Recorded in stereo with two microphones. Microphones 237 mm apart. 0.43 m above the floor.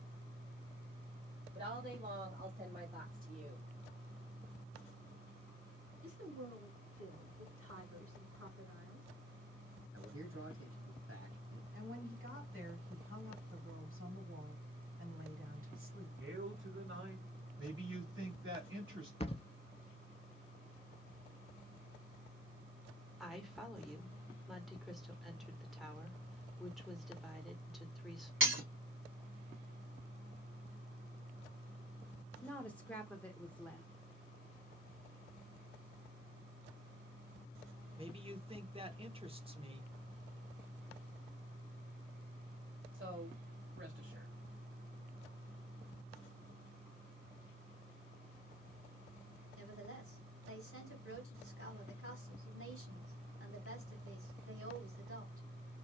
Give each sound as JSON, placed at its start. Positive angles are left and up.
{"t": 1.6, "sound": "a woman speaking", "side_deg": -50, "distance_m": 2.5}
{"t": 6.0, "sound": "a woman speaking", "side_deg": -75, "distance_m": 3.0}
{"t": 9.9, "sound": "a man speaking", "side_deg": -70, "distance_m": 2.5}
{"t": 11.7, "sound": "a woman speaking", "side_deg": -60, "distance_m": 3.5}
{"t": 16.2, "sound": "a man speaking", "side_deg": -55, "distance_m": 2.5}
{"t": 17.6, "sound": "a man speaking", "side_deg": -55, "distance_m": 2.5}
{"t": 19.2, "sound": "a thud", "side_deg": 25, "distance_m": 0.6}
{"t": 23.2, "sound": "a woman speaking", "side_deg": 0, "distance_m": 1.3}
{"t": 28.4, "sound": "breaking glass", "side_deg": -60, "distance_m": 1.5}
{"t": 32.4, "sound": "a woman speaking", "side_deg": 5, "distance_m": 0.7}
{"t": 38.0, "sound": "a man speaking", "side_deg": -25, "distance_m": 0.9}
{"t": 42.9, "sound": "a man speaking", "side_deg": -55, "distance_m": 2.0}
{"t": 49.6, "sound": "a woman speaking", "side_deg": -70, "distance_m": 3.0}